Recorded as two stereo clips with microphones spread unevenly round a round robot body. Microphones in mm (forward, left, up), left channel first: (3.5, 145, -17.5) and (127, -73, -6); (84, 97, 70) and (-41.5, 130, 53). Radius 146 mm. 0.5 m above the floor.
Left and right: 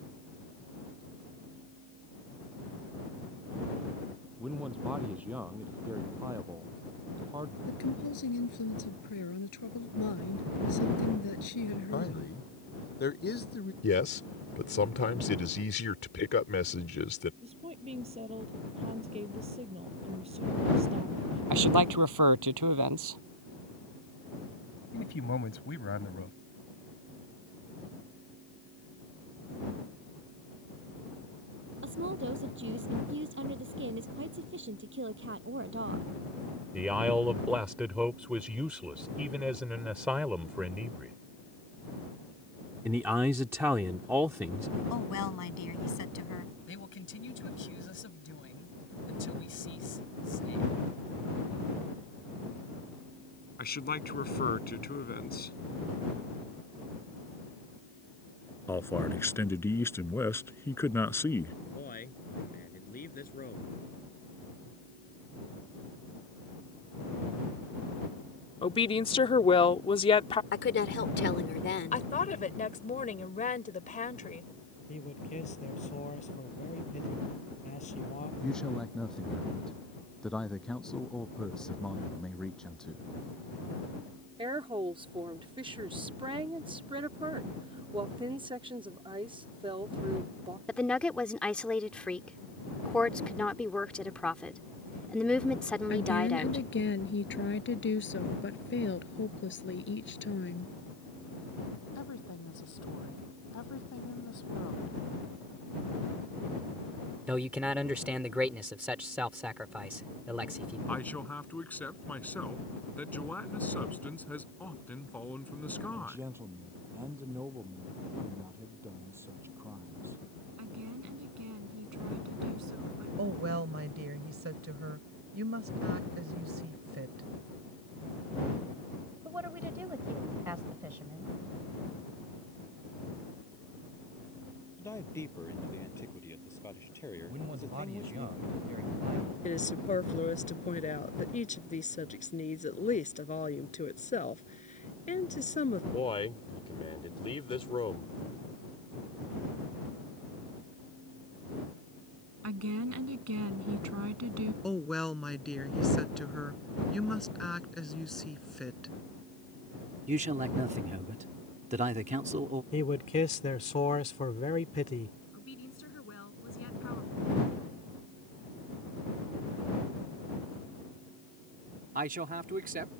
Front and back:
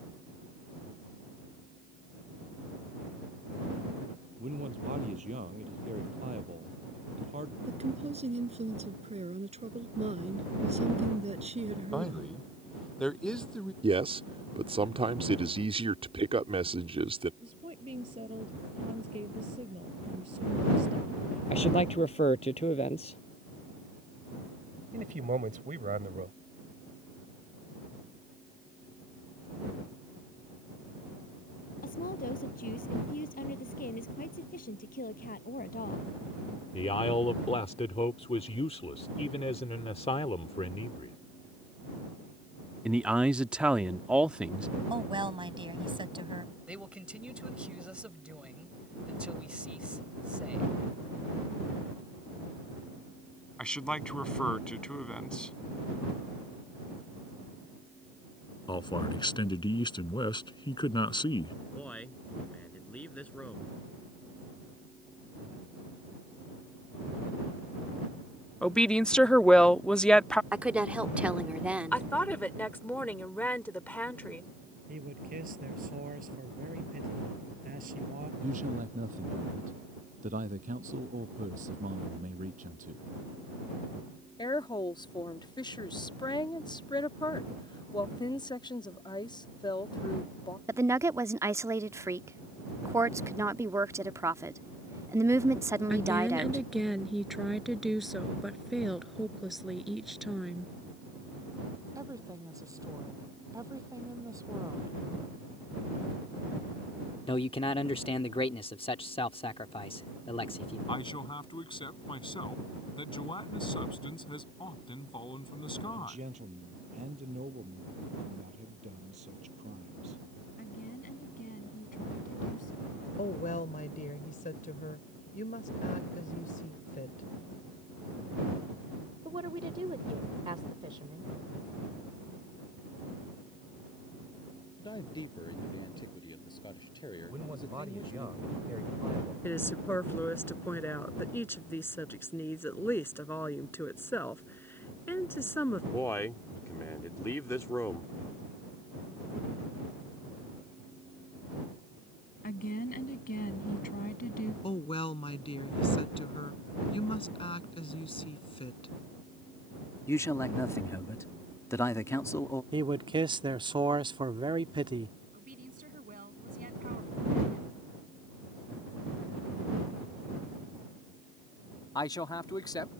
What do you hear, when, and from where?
4.4 s a man speaking: 150° right; by 7.6 s 135° right
7.7 s a woman speaking: 130° left
11.9 s a man speaking: 70° left
13.8 s a man speaking: 155° left
17.4 s a woman speaking: 130° right
21.5 s a man speaking: 75° right
24.9 s a man speaking: 170° left
31.8 s a woman speaking: 20° right
36.7 s a man speaking: 25° left
42.9 s a man speaking: 135° right
44.9 s a woman speaking: 115° left
46.7 s a man speaking: 85° left
53.6 s a man speaking: 70° left
58.7 s a man speaking: 40° left
61.7 s a man speaking: 65° left
68.6 s a woman speaking: 75° left
70.5 s a woman speaking: 90° left
71.9 s a woman speaking: 65° left
74.9 s a man speaking: 170° right
78.4 s a man speaking: 150° right
84.4 s a woman speaking: 10° right
90.7 s a woman speaking: 160° right
95.9 s a woman speaking: 75° left
102.0 s a woman speaking: 100° left
107.3 s a man speaking: 25° left
110.9 s a man speaking: 35° left
115.9 s a man speaking: 145° right
120.6 s a woman speaking: 55° right
123.2 s a woman speaking: 30° right
129.2 s a woman speaking: 140° right
134.8 s a man speaking: 40° left
137.3 s a man speaking: 120° right
139.4 s a woman speaking: 60° left
145.9 s a man speaking: 60° left
152.4 s a woman speaking: 40° right
154.6 s a woman speaking: 30° left
160.1 s a man speaking: 70° right
162.7 s a man speaking: 170° left
165.3 s a woman speaking: 170° left
171.9 s a man speaking: 55° right